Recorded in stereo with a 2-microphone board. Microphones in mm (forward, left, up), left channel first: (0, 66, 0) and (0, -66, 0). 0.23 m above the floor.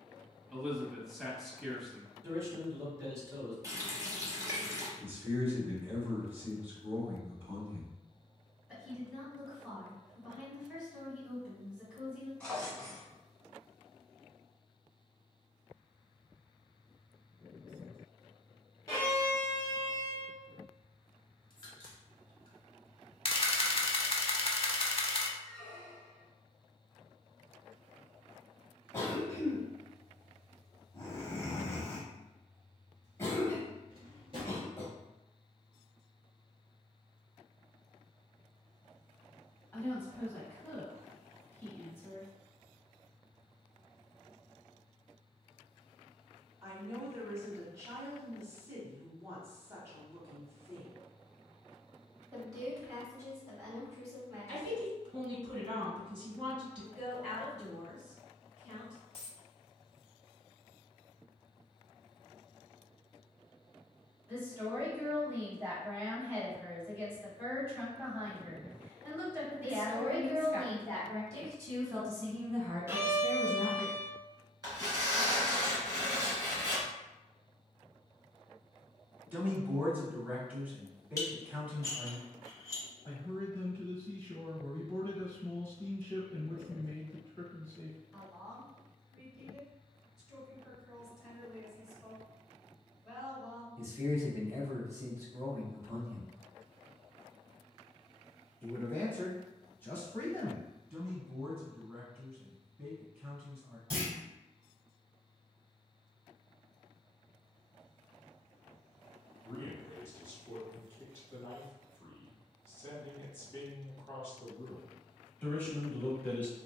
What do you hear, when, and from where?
0.5 s a man speaking: centre (ahead or behind), 1.1 m
2.2 s a man speaking: 25° right (ahead or behind), 1.1 m
3.6 s a running tap: 25° right (ahead or behind), 0.7 m
5.0 s a man speaking: 15° right (ahead or behind), 1.7 m
8.7 s a woman speaking: 5° right (ahead or behind), 1.9 m
12.4 s a drawer: 10° left (ahead or behind), 1.5 m
18.9 s a violin: 25° left (ahead or behind), 1.1 m
21.5 s a crack: 35° left (ahead or behind), 1.2 m
23.2 s a camera shutter: 45° left (ahead or behind), 0.6 m
25.4 s a squeak: 35° right (ahead or behind), 1.3 m
28.9 s a cough: 20° left (ahead or behind), 1.0 m
33.9 s a drawer: 40° right (ahead or behind), 1.5 m
39.7 s a woman speaking: 15° left (ahead or behind), 1.4 m
46.6 s a woman speaking: 20° right (ahead or behind), 1.1 m
52.3 s a woman speaking: 25° right (ahead or behind), 1.4 m
54.5 s a woman speaking: 40° right (ahead or behind), 2.0 m
57.0 s a woman speaking: 5° right (ahead or behind), 1.9 m
59.1 s a dropped coin: 55° left (ahead or behind), 0.8 m
64.3 s a woman speaking: 15° right (ahead or behind), 1.9 m
69.6 s a woman speaking: 15° left (ahead or behind), 1.6 m
71.3 s a woman speaking: 20° right (ahead or behind), 1.4 m
72.9 s a violin: 20° right (ahead or behind), 0.5 m
74.6 s tearing paper: 30° right (ahead or behind), 1.9 m
79.3 s a man speaking: 15° right (ahead or behind), 1.0 m
81.2 s dishes clattering: 25° left (ahead or behind), 1.0 m
83.0 s a man speaking: 15° left (ahead or behind), 1.1 m
88.1 s a woman speaking: 5° right (ahead or behind), 1.9 m
93.8 s a man speaking: 20° right (ahead or behind), 1.6 m
98.6 s a man speaking: 15° left (ahead or behind), 1.2 m
100.9 s a man speaking: 15° right (ahead or behind), 1.5 m
103.9 s a clunk: 15° right (ahead or behind), 1.5 m
109.4 s a man speaking: 20° left (ahead or behind), 1.2 m
115.4 s a man speaking: 15° left (ahead or behind), 1.0 m